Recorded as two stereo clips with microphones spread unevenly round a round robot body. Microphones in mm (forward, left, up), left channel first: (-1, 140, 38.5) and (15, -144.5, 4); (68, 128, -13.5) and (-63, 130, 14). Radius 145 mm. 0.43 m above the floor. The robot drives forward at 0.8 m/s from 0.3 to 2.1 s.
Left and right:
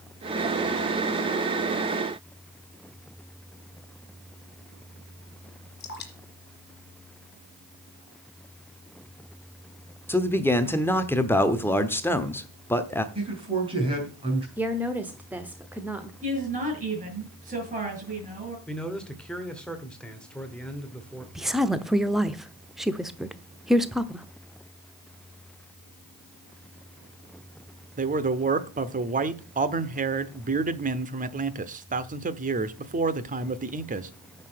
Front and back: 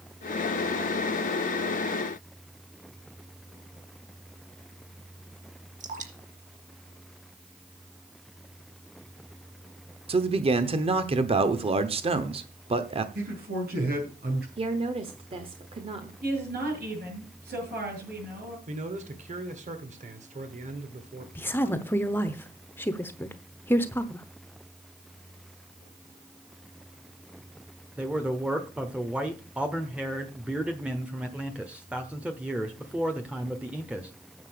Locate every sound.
5.8 s dripping: 150° left, 3 m
10.1 s a man speaking: straight behind, 1.0 m
13.2 s a man speaking: 160° right, 5 m
14.6 s a woman speaking: 155° right, 1.1 m
16.2 s a woman speaking: 150° right, 7 m
18.7 s a man speaking: 175° right, 1.7 m
21.4 s a woman speaking: 15° right, 0.8 m
28.0 s a man speaking: 85° right, 1.0 m